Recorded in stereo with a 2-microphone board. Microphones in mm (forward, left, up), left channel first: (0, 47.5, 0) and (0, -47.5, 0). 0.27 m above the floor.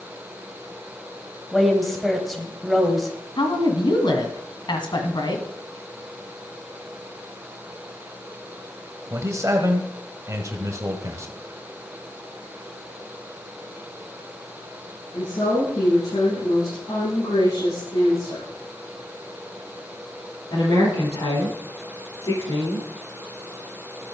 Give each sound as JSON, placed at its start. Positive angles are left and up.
{"t": 1.5, "sound": "a woman speaking", "side_deg": 0, "distance_m": 1.8}
{"t": 3.4, "sound": "a woman speaking", "side_deg": 50, "distance_m": 1.9}
{"t": 9.1, "sound": "a man speaking", "side_deg": -30, "distance_m": 1.2}
{"t": 15.1, "sound": "a woman speaking", "side_deg": 55, "distance_m": 7.5}
{"t": 20.5, "sound": "a woman speaking", "side_deg": 65, "distance_m": 7.5}